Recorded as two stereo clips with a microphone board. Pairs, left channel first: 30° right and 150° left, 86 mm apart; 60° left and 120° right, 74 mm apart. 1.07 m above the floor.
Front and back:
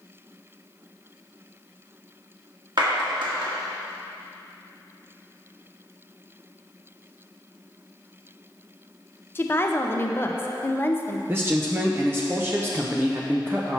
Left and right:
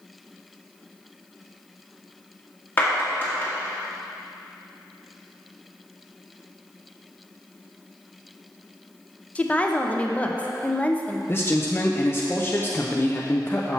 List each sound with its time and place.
2.8 s a clap: 120° left, 1.8 m
9.3 s a woman speaking: 5° left, 0.6 m
11.3 s a man speaking: 100° left, 0.6 m